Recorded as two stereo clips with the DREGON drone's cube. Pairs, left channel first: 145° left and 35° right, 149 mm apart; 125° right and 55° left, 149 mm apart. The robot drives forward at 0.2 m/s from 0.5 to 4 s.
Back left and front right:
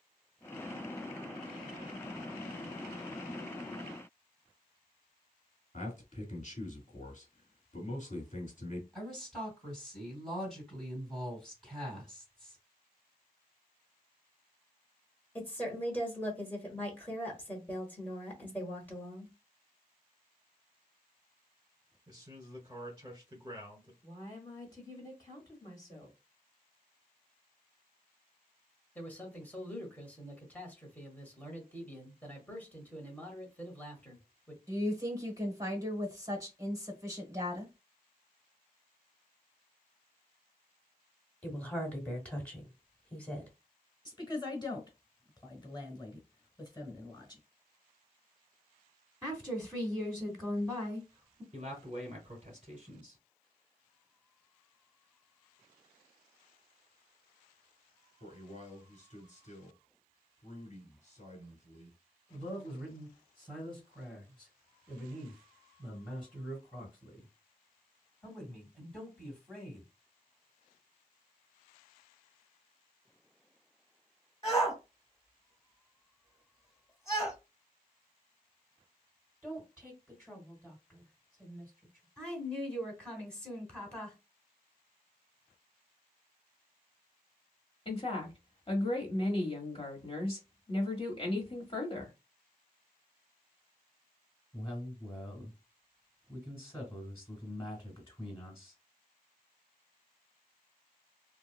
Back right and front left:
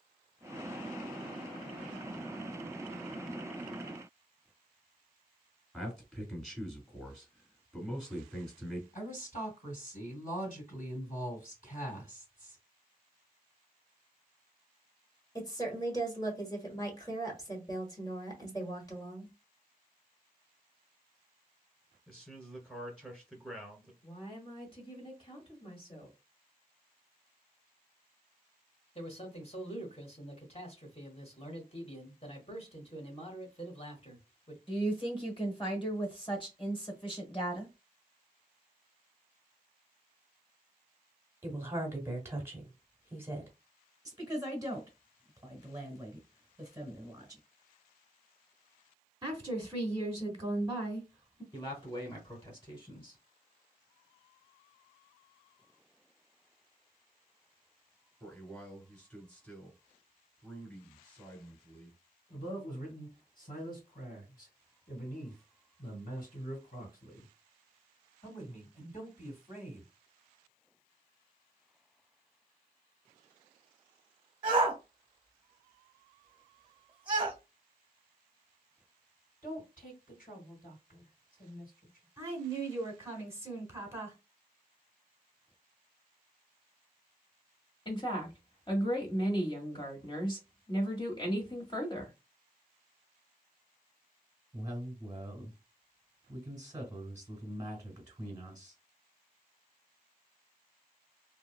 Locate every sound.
5.7 s a man speaking: 150° left, 1.6 m
8.9 s a woman speaking: 125° right, 2.5 m
15.3 s a woman speaking: 150° right, 1.3 m
22.1 s a man speaking: 45° right, 1.3 m
24.0 s a woman speaking: 160° right, 1.7 m
28.9 s a man speaking: 140° right, 1.2 m
34.7 s a woman speaking: 90° right, 1.1 m
41.4 s a woman speaking: 85° left, 1.0 m
44.0 s a woman speaking: 105° left, 1.3 m
49.2 s a woman speaking: 60° left, 1.0 m
51.5 s a man speaking: 70° right, 1.8 m
58.2 s a man speaking: 155° left, 1.9 m
62.3 s a man speaking: 125° right, 2 m
68.2 s a man speaking: 130° right, 2 m
74.4 s a shout: 120° left, 1.1 m
79.4 s a woman speaking: 120° right, 2.5 m
82.2 s a woman speaking: 75° left, 1.2 m
87.8 s a woman speaking: 175° right, 1.3 m
94.5 s a woman speaking: 125° left, 1.4 m